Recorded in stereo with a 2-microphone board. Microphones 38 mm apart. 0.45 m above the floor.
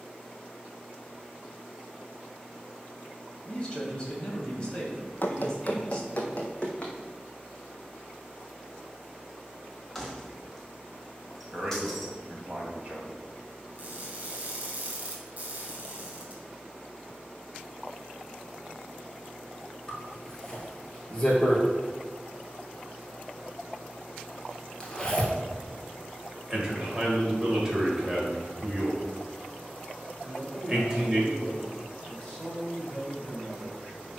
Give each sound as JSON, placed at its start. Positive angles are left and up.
{"t": 3.5, "sound": "a man speaking", "side_deg": 20, "distance_m": 2.0}
{"t": 5.2, "sound": "running footsteps", "side_deg": 55, "distance_m": 0.8}
{"t": 9.9, "sound": "keys jangling", "side_deg": 10, "distance_m": 1.5}
{"t": 11.5, "sound": "a man speaking", "side_deg": -20, "distance_m": 2.5}
{"t": 13.8, "sound": "crushing", "side_deg": -40, "distance_m": 3.0}
{"t": 19.9, "sound": "a zipper", "side_deg": 15, "distance_m": 1.7}
{"t": 26.5, "sound": "a man speaking", "side_deg": -15, "distance_m": 2.0}
{"t": 30.2, "sound": "a man speaking", "side_deg": 10, "distance_m": 1.9}